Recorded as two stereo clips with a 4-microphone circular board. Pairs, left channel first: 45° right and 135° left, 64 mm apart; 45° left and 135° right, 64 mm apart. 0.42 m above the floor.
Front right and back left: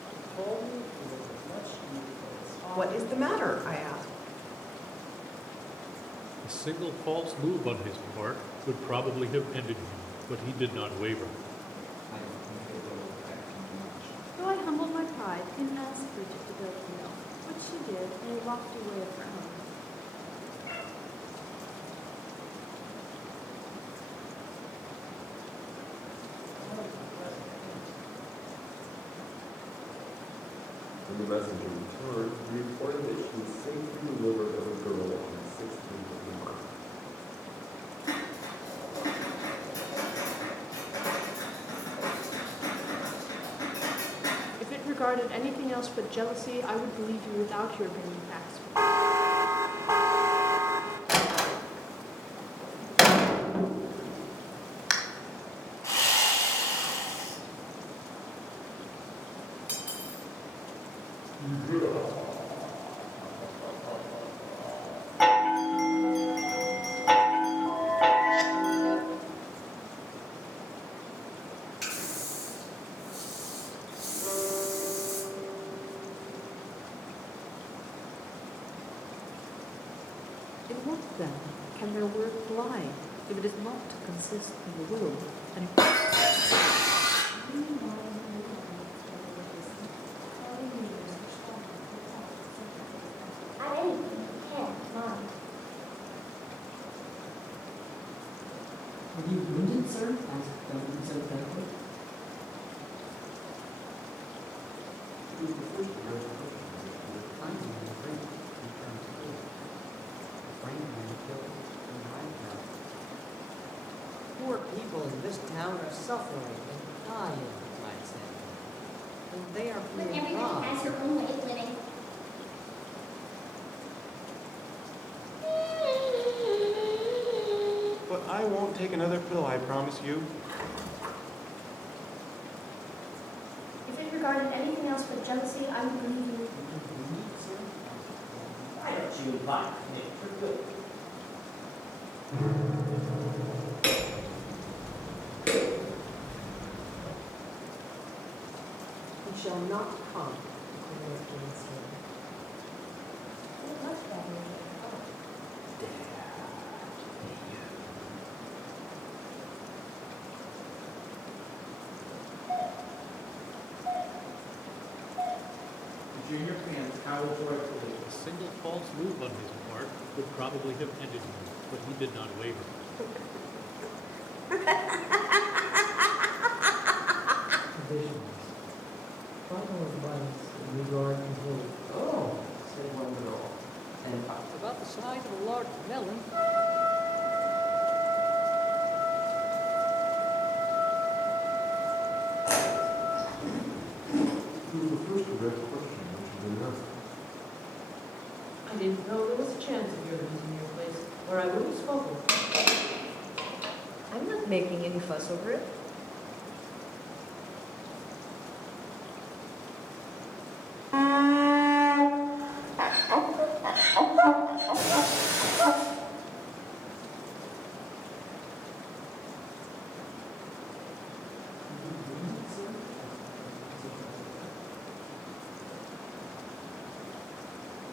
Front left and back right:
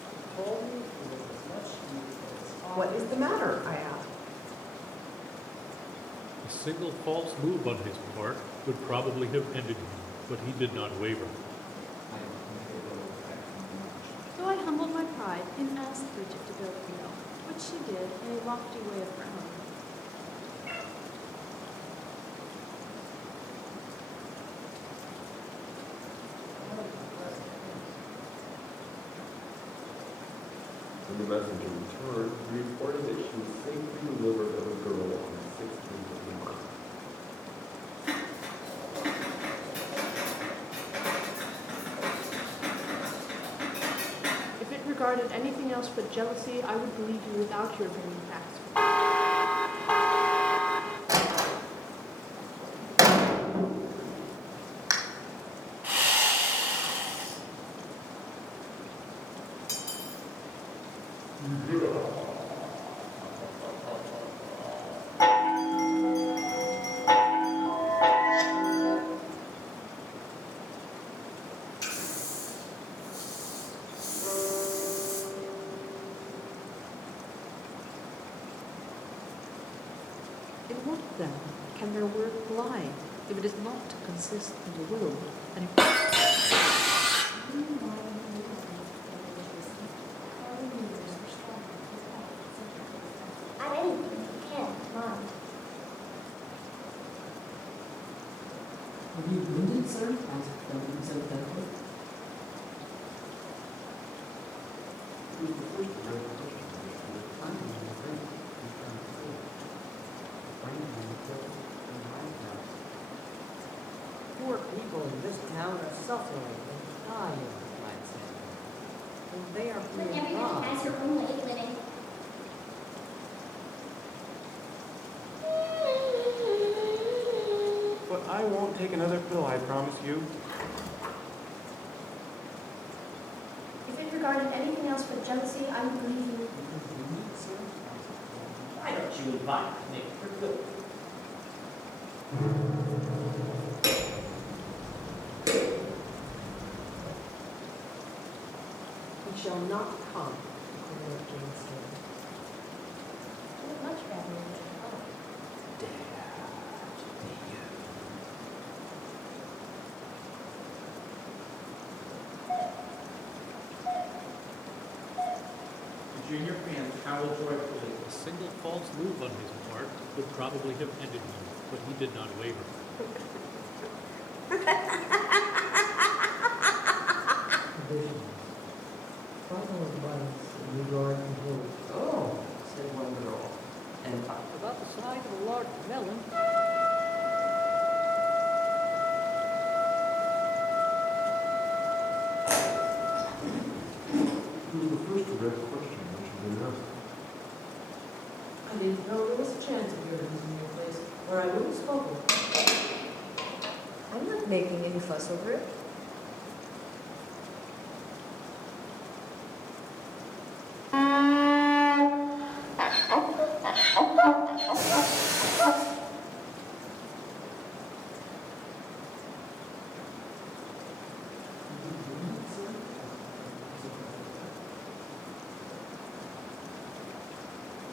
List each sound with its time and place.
0.1 s a man speaking: straight ahead, 1.2 m; by 3.8 s 5° left, 3.5 m
2.8 s a woman speaking: 135° right, 1.4 m
6.4 s a man speaking: 170° right, 0.8 m
12.1 s a man speaking: 35° left, 4.5 m
14.4 s a woman speaking: 30° right, 1.0 m
20.6 s a cat meowing: 70° right, 2.5 m
26.5 s a man speaking: 70° right, 4 m
31.1 s a man speaking: 15° right, 1.8 m
38.0 s dishes clattering: 60° right, 3.5 m
44.6 s a woman speaking: 110° right, 0.7 m
48.8 s a buzzer: 110° left, 0.7 m
51.1 s a door slam: 135° right, 1.9 m
55.8 s sawing: 75° right, 3 m
59.7 s cutlery clinking: 70° left, 3 m
61.4 s laughter: 60° right, 2.5 m
65.2 s a chime: 45° left, 1.9 m
71.8 s a running tap: 45° left, 4.5 m
74.2 s a guitar: 80° left, 3.5 m
80.7 s a woman speaking: 70° right, 0.9 m
85.8 s breaking glass: 45° right, 1.7 m
87.3 s a woman speaking: 55° right, 3 m
93.6 s a woman speaking: 140° left, 2 m
99.1 s a man speaking: 20° left, 2.5 m
105.3 s a man speaking: 110° left, 2.5 m
107.2 s a man speaking: 40° left, 2.0 m
114.2 s a man speaking: 135° right, 1.3 m
120.0 s a woman speaking: 55° left, 5 m
125.4 s singing: 125° right, 1.8 m
128.1 s a man speaking: 120° right, 1.0 m
130.4 s a squeak: 85° left, 1.6 m
133.9 s a woman speaking: 90° right, 2.5 m
136.5 s a man speaking: 160° right, 2.0 m
138.8 s a man speaking: 65° right, 2.5 m
142.3 s a piano: 50° left, 5 m
143.8 s hammering: 115° right, 2 m
149.2 s a woman speaking: 95° left, 1.1 m
153.6 s a woman speaking: 25° right, 2.5 m
155.8 s whispering: 20° right, 0.9 m
162.5 s a doorbell: 100° left, 3.5 m
166.1 s a woman speaking: 55° right, 4.5 m
168.0 s a man speaking: 75° right, 0.7 m
173.0 s laughter: 90° left, 1.2 m
177.8 s a man speaking: 135° right, 1.5 m
181.9 s a woman speaking: 50° right, 3 m
184.4 s a man speaking: 125° right, 0.8 m
186.3 s a trumpet: 125° left, 1.8 m
192.4 s chewing: 85° right, 3.5 m
194.7 s a man speaking: 70° right, 4 m
198.7 s a woman speaking: 155° right, 2.5 m
202.3 s crushing: 70° left, 2.5 m
204.1 s a woman speaking: 160° right, 1.4 m
210.9 s a shout: 110° left, 1.4 m
214.7 s breaking glass: 95° right, 5.5 m
221.7 s a man speaking: 75° right, 3 m